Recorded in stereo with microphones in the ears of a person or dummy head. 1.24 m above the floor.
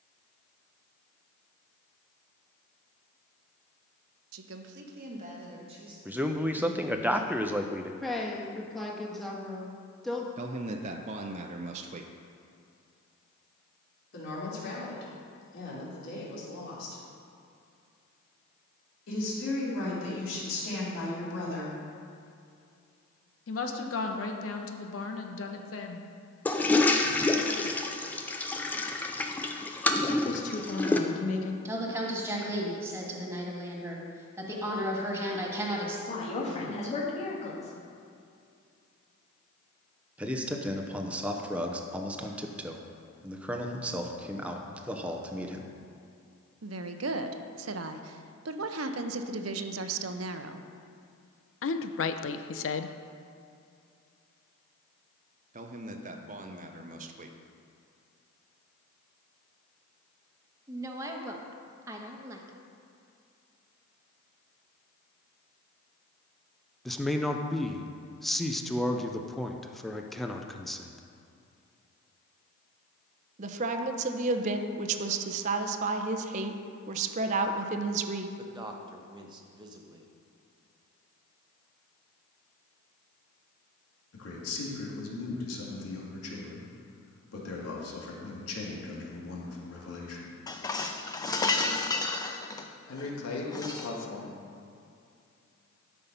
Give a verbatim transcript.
Presumably something a doctor is likely to. He was too honorable to make it. Tell the Countess Jacqueline, he said to the Knight of Leyenburg, that the honor of her hand I cannot ex- Why, your friend has worked miracles. Hetty stepped in upon the soft rugs almost on tiptoe, and the colonel himself came out into the hall to meet him. Very good, said I. But what happens if the divisions are still narrow? And rightly, he said. No, I won't. I don't like it. This may not be. Cease to argue the point, for I cannot consent. The fragments of the event which was to satisfy his hate were spread out within his wreath. The doctor winced visibly. The great secret was new to some of the younger children, but their love suffered no change under the wonderful revelation. Henry Clayton was above form.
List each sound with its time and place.
4.3 s a woman speaking: 75° right (ahead or behind), 1.0 m; by 6.0 s 25° right (ahead or behind), 2.5 m
6.0 s a man speaking: 10° right (ahead or behind), 0.6 m
8.0 s a woman speaking: centre (ahead or behind), 1.5 m
10.4 s a man speaking: 40° right (ahead or behind), 0.6 m
14.1 s a woman speaking: 60° left (ahead or behind), 3.5 m
19.1 s a woman speaking: 80° left, 4 m
23.5 s a woman speaking: 70° left (ahead or behind), 1.2 m
26.4 s a toilet flushing: 10° left (ahead or behind), 0.5 m
30.0 s a woman speaking: 45° left (ahead or behind), 1.2 m
31.6 s a woman speaking: 15° right (ahead or behind), 1.8 m
36.1 s a woman speaking: 35° left (ahead or behind), 1.8 m
40.2 s a man speaking: 5° right (ahead or behind), 0.8 m
46.6 s a woman speaking: 80° right, 0.8 m
51.6 s a woman speaking: 65° left (ahead or behind), 0.6 m
55.5 s a man speaking: 40° right (ahead or behind), 0.8 m
60.7 s a woman speaking: 20° right (ahead or behind), 1.1 m
66.8 s a man speaking: 5° left (ahead or behind), 0.5 m
73.4 s a woman speaking: 40° right (ahead or behind), 0.8 m
78.4 s a man speaking: 25° right (ahead or behind), 1.0 m
84.1 s a man speaking: 80° left, 2.5 m
90.5 s dishes clattering: 20° left (ahead or behind), 0.6 m
92.9 s a man speaking: 80° left, 1.9 m